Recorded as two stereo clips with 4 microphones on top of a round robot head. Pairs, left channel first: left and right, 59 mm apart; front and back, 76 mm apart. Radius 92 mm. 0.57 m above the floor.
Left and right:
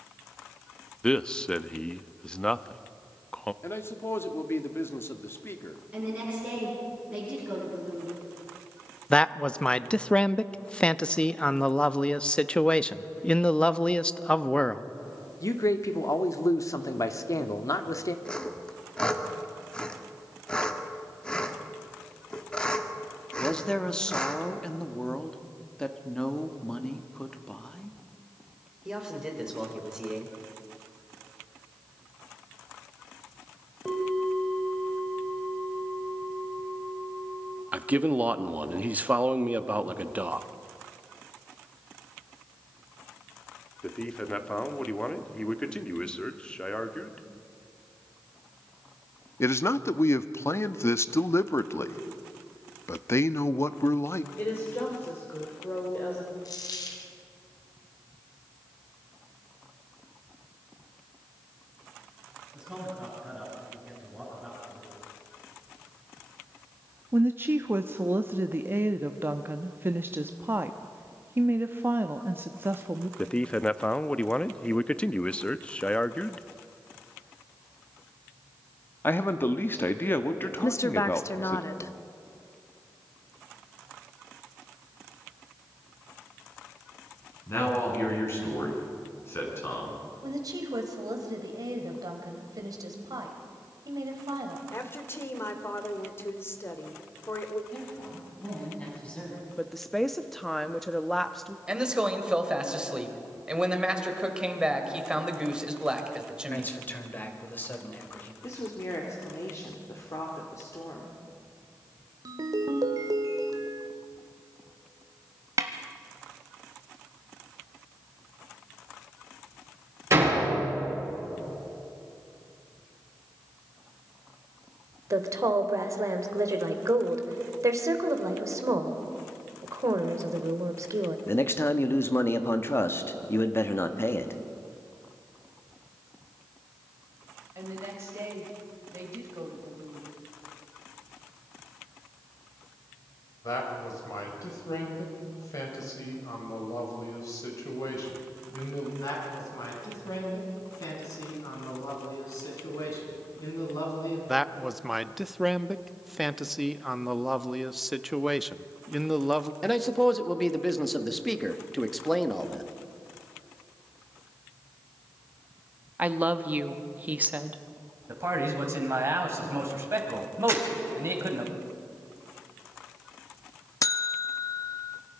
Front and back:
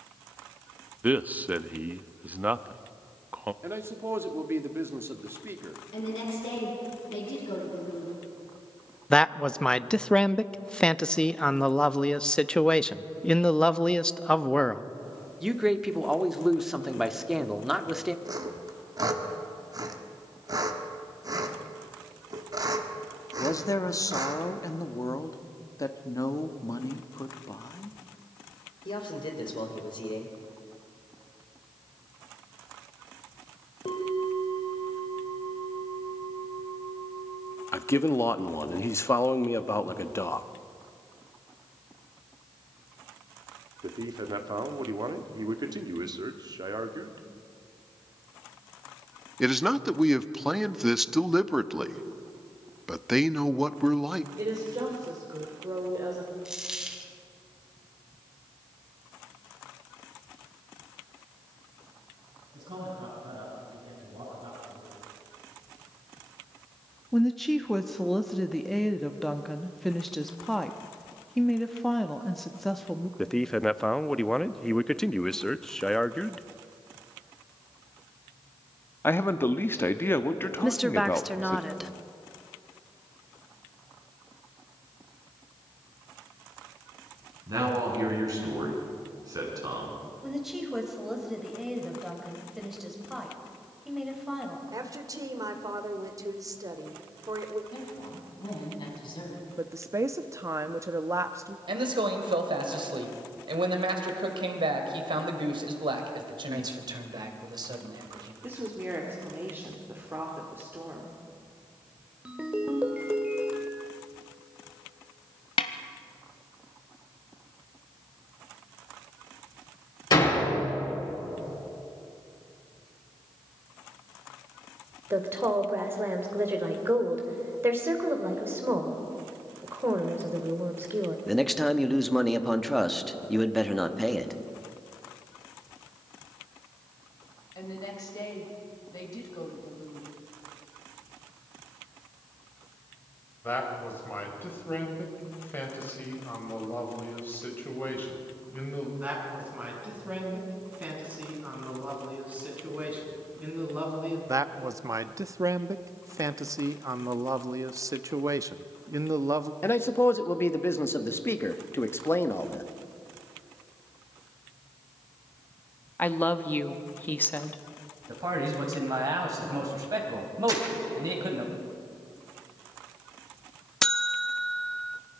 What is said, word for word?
This, said he, is nothing. Cal and I suppose it will be the business of the speaker. And the next day, they did go to the Louvre. That was my dithyrambic fantasy on the loveliest situation, in the loveliest of worlds. You great people always lose something by scandal, notwithstanding... Was there a sorrow in the world that no money could buy? He often did this while he was E A. I've given Lawton one, and he's following me about like a dog. The thief had not found what he wanted. He would continue his search, I argued. It is not that we have planned this deliberately, but they know what we're like. It is just as good grown as a... When the chief who had solicited the aid of Duncan finished his pipe, he made a final and successful move. The thief had not found what he wanted. He would continue his search, I argued. I haven't the least idea what you're talking about. Mister Baxter nodded. Now I'll hear your story, said Tom. When the chief who had solicited the aid of Duncan finished his pipe, he made a final. After tea, my father went to his study, for it would But the space of time which had elapsed... And the scullion fell fast asleep, and when the master cook came back, he found the goose as black as the chimney. Ransford turned back with a sudden memory. This was mere exclamation, the froth of the storm. The tall brass lamps glittered like gold. Their circle of light was small. The corners of the room were obscured. The next time you lose money upon trust, you had better not pay it. And the next day, they did go to the Louvre. That was my dithyrambic fantasy on the loveliest situation. In the that was my dithyrambic fantasy on the loveliest situation. In the loveliest that was my dithyrambic fantasy on the loveliest situation. In the love And I suppose it will be the business of the speaker to explain all that. I love you, he said. The party's what's in my house is most respectful. Most. And they couldn't have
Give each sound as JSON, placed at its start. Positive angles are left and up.
{"t": 1.0, "sound": "a man speaking", "azimuth_deg": 140, "distance_m": 0.6}
{"t": 3.6, "sound": "a man speaking", "azimuth_deg": 125, "distance_m": 1.6}
{"t": 5.9, "sound": "a woman speaking", "azimuth_deg": -20, "distance_m": 8.0}
{"t": 9.1, "sound": "a man speaking", "azimuth_deg": 60, "distance_m": 0.6}
{"t": 15.4, "sound": "a man speaking", "azimuth_deg": 95, "distance_m": 1.4}
{"t": 18.2, "sound": "sawing", "azimuth_deg": 160, "distance_m": 1.8}
{"t": 23.4, "sound": "a woman speaking", "azimuth_deg": 20, "distance_m": 1.3}
{"t": 28.9, "sound": "a man speaking", "azimuth_deg": -10, "distance_m": 3.0}
{"t": 33.9, "sound": "a bell", "azimuth_deg": 0, "distance_m": 1.7}
{"t": 37.7, "sound": "a man speaking", "azimuth_deg": -40, "distance_m": 0.8}
{"t": 43.8, "sound": "a man speaking", "azimuth_deg": 160, "distance_m": 1.4}
{"t": 49.4, "sound": "a man speaking", "azimuth_deg": 95, "distance_m": 0.7}
{"t": 54.4, "sound": "a woman speaking", "azimuth_deg": 140, "distance_m": 2.5}
{"t": 56.5, "sound": "a dropped coin", "azimuth_deg": 95, "distance_m": 2.5}
{"t": 62.5, "sound": "a man speaking", "azimuth_deg": -165, "distance_m": 9.0}
{"t": 67.1, "sound": "a woman speaking", "azimuth_deg": -90, "distance_m": 0.8}
{"t": 73.2, "sound": "a man speaking", "azimuth_deg": 70, "distance_m": 0.6}
{"t": 79.0, "sound": "a man speaking", "azimuth_deg": 50, "distance_m": 0.9}
{"t": 80.6, "sound": "a woman speaking", "azimuth_deg": 90, "distance_m": 0.9}
{"t": 87.5, "sound": "a man speaking", "azimuth_deg": 135, "distance_m": 6.0}
{"t": 90.2, "sound": "a woman speaking", "azimuth_deg": -95, "distance_m": 3.0}
{"t": 94.7, "sound": "a woman speaking", "azimuth_deg": 135, "distance_m": 2.0}
{"t": 97.7, "sound": "a woman speaking", "azimuth_deg": 20, "distance_m": 6.0}
{"t": 99.6, "sound": "a woman speaking", "azimuth_deg": 175, "distance_m": 0.8}
{"t": 101.7, "sound": "a man speaking", "azimuth_deg": -165, "distance_m": 2.5}
{"t": 106.5, "sound": "a man speaking", "azimuth_deg": 145, "distance_m": 3.0}
{"t": 108.4, "sound": "a woman speaking", "azimuth_deg": 120, "distance_m": 2.5}
{"t": 112.2, "sound": "a ringtone", "azimuth_deg": -105, "distance_m": 1.2}
{"t": 115.6, "sound": "a snare drum", "azimuth_deg": -35, "distance_m": 0.5}
{"t": 120.1, "sound": "a door slam", "azimuth_deg": -40, "distance_m": 9.0}
{"t": 125.1, "sound": "a woman speaking", "azimuth_deg": -120, "distance_m": 2.0}
{"t": 131.3, "sound": "a man speaking", "azimuth_deg": 85, "distance_m": 1.3}
{"t": 137.6, "sound": "a woman speaking", "azimuth_deg": -45, "distance_m": 3.5}
{"t": 143.4, "sound": "a man speaking", "azimuth_deg": 60, "distance_m": 4.0}
{"t": 149.0, "sound": "a man speaking", "azimuth_deg": 105, "distance_m": 7.0}
{"t": 154.3, "sound": "a man speaking", "azimuth_deg": -175, "distance_m": 0.7}
{"t": 159.6, "sound": "a man speaking", "azimuth_deg": 5, "distance_m": 1.2}
{"t": 166.0, "sound": "a woman speaking", "azimuth_deg": -50, "distance_m": 1.1}
{"t": 168.1, "sound": "a man speaking", "azimuth_deg": -135, "distance_m": 3.5}
{"t": 170.5, "sound": "crumpling", "azimuth_deg": -135, "distance_m": 3.0}
{"t": 173.8, "sound": "a buzzer", "azimuth_deg": 80, "distance_m": 0.7}